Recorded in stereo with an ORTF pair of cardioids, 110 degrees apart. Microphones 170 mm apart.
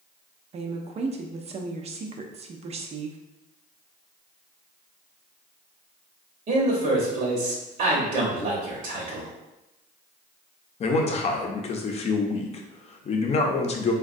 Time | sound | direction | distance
0.5 | a woman speaking | 40° right | 0.6 m
6.5 | a man speaking | 55° right | 1.1 m
10.8 | a man speaking | 40° left | 0.6 m